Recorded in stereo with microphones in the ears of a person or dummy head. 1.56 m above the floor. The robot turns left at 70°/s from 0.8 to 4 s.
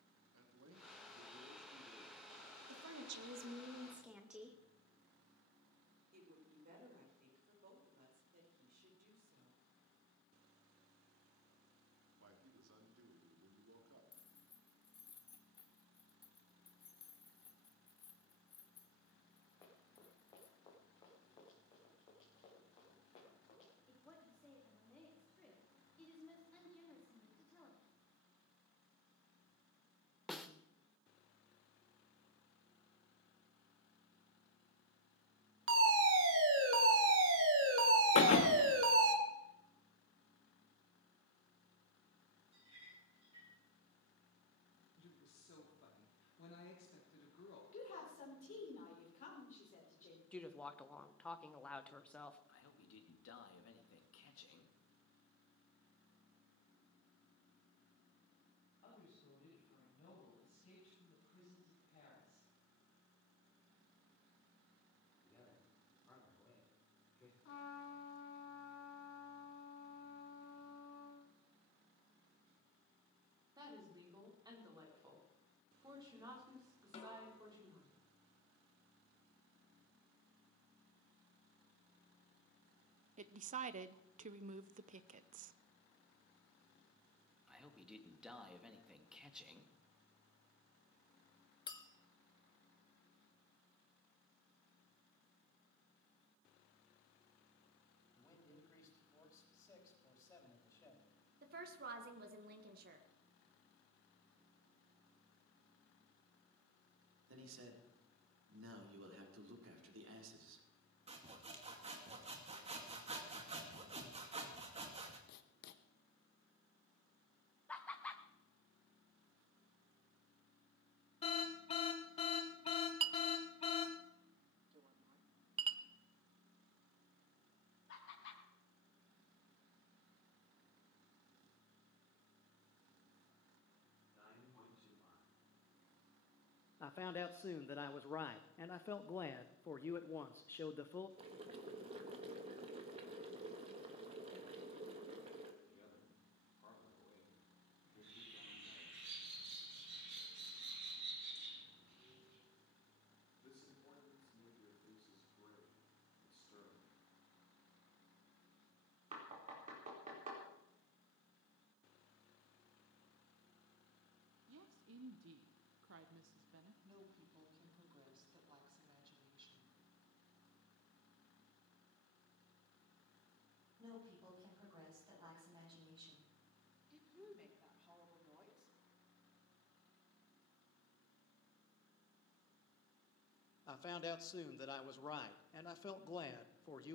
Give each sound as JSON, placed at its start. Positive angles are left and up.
{"t": 0.3, "sound": "a man speaking", "azimuth_deg": -80, "distance_m": 3.0}
{"t": 2.7, "sound": "a woman speaking", "azimuth_deg": -85, "distance_m": 2.0}
{"t": 6.1, "sound": "a woman speaking", "side_deg": -50, "distance_m": 5.0}
{"t": 12.2, "sound": "a man speaking", "side_deg": -85, "distance_m": 3.0}
{"t": 14.1, "sound": "keys jangling", "side_deg": 30, "distance_m": 1.0}
{"t": 19.6, "sound": "running footsteps", "side_deg": 20, "distance_m": 6.0}
{"t": 23.9, "sound": "a woman speaking", "side_deg": 10, "distance_m": 3.5}
{"t": 30.3, "sound": "a snare drum", "side_deg": 0, "distance_m": 0.8}
{"t": 35.7, "sound": "a fire alarm", "side_deg": -65, "distance_m": 2.0}
{"t": 38.1, "sound": "a thud", "side_deg": 45, "distance_m": 1.3}
{"t": 42.5, "sound": "a clink", "side_deg": -30, "distance_m": 10.0}
{"t": 45.0, "sound": "a woman speaking", "side_deg": 65, "distance_m": 3.5}
{"t": 47.7, "sound": "a woman speaking", "side_deg": 50, "distance_m": 5.5}
{"t": 50.3, "sound": "a woman speaking", "side_deg": 10, "distance_m": 1.2}
{"t": 52.5, "sound": "a man speaking", "side_deg": 85, "distance_m": 2.5}
{"t": 58.8, "sound": "a woman speaking", "side_deg": 45, "distance_m": 7.5}
{"t": 65.2, "sound": "a man speaking", "side_deg": 15, "distance_m": 4.0}
{"t": 67.5, "sound": "a trumpet", "side_deg": 75, "distance_m": 5.0}
{"t": 73.6, "sound": "a woman speaking", "side_deg": -20, "distance_m": 4.5}
{"t": 76.9, "sound": "a snare drum", "side_deg": 35, "distance_m": 2.5}
{"t": 83.2, "sound": "a woman speaking", "side_deg": -40, "distance_m": 0.7}
{"t": 87.5, "sound": "a man speaking", "side_deg": -5, "distance_m": 1.9}
{"t": 91.7, "sound": "a clink", "side_deg": 30, "distance_m": 0.6}
{"t": 98.2, "sound": "a man speaking", "side_deg": 20, "distance_m": 4.0}
{"t": 101.4, "sound": "a woman speaking", "side_deg": -55, "distance_m": 1.5}
{"t": 107.3, "sound": "a man speaking", "side_deg": -80, "distance_m": 4.0}
{"t": 111.1, "sound": "sawing", "side_deg": -35, "distance_m": 2.0}
{"t": 115.3, "sound": "writing", "side_deg": 60, "distance_m": 1.1}
{"t": 117.7, "sound": "laughter", "side_deg": 10, "distance_m": 1.7}
{"t": 121.2, "sound": "an alarm", "side_deg": 35, "distance_m": 2.0}
{"t": 123.0, "sound": "a clink", "side_deg": -35, "distance_m": 0.6}
{"t": 127.9, "sound": "laughter", "side_deg": 65, "distance_m": 3.0}
{"t": 134.1, "sound": "a man speaking", "side_deg": 5, "distance_m": 8.5}
{"t": 136.8, "sound": "a man speaking", "side_deg": 20, "distance_m": 0.6}
{"t": 141.2, "sound": "boiling", "side_deg": -35, "distance_m": 1.3}
{"t": 145.7, "sound": "a man speaking", "side_deg": 40, "distance_m": 5.0}
{"t": 147.8, "sound": "a bird", "side_deg": -70, "distance_m": 7.5}
{"t": 153.4, "sound": "a man speaking", "side_deg": 35, "distance_m": 3.5}
{"t": 159.1, "sound": "knocking", "side_deg": -40, "distance_m": 4.5}
{"t": 164.5, "sound": "a woman speaking", "side_deg": -75, "distance_m": 0.9}
{"t": 166.8, "sound": "a woman speaking", "side_deg": -30, "distance_m": 6.5}
{"t": 173.8, "sound": "a woman speaking", "side_deg": -25, "distance_m": 8.5}
{"t": 176.9, "sound": "a woman speaking", "side_deg": -10, "distance_m": 4.0}
{"t": 183.7, "sound": "a man speaking", "side_deg": 25, "distance_m": 1.3}